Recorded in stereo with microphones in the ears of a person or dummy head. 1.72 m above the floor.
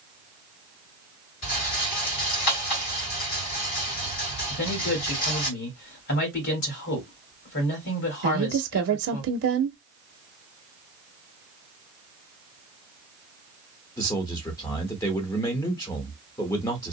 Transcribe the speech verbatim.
If any good should come of me, I might begin to hope, for nothing but harm is... Have you discovered something then? The soldiers replied that they would remain neutral, but would not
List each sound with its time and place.
1.4 s a rattle: 65° left (ahead or behind), 1.8 m
4.5 s a man speaking: 55° left (ahead or behind), 1.6 m
8.2 s a woman speaking: 65° right (ahead or behind), 0.5 m
14.0 s a man speaking: 25° left (ahead or behind), 0.8 m